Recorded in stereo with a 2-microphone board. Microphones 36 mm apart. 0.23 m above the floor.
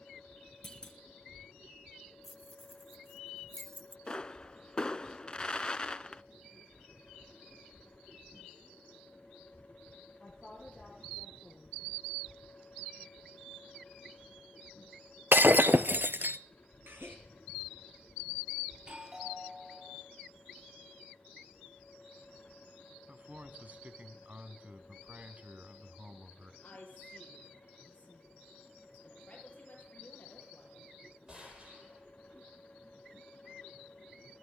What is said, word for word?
Florence was sticking on to the proprietor of the home over. I see. I see. It's been a trifle too much for you, never.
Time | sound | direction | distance
0.6 | a clunk | 20° left (ahead or behind) | 1.8 m
2.2 | keys jangling | 10° left (ahead or behind) | 0.7 m
4.1 | a pop | 25° left (ahead or behind) | 0.6 m
10.2 | a woman speaking | 5° right (ahead or behind) | 7.5 m
15.3 | breaking glass | 65° right (ahead or behind) | 0.6 m
16.9 | a gasp | 70° right (ahead or behind) | 4 m
18.8 | a doorbell | 35° right (ahead or behind) | 6.5 m
23.1 | a man speaking | 45° right (ahead or behind) | 1.9 m
26.6 | a woman speaking | 35° left (ahead or behind) | 6 m
31.3 | a gunshot | 20° right (ahead or behind) | 9.5 m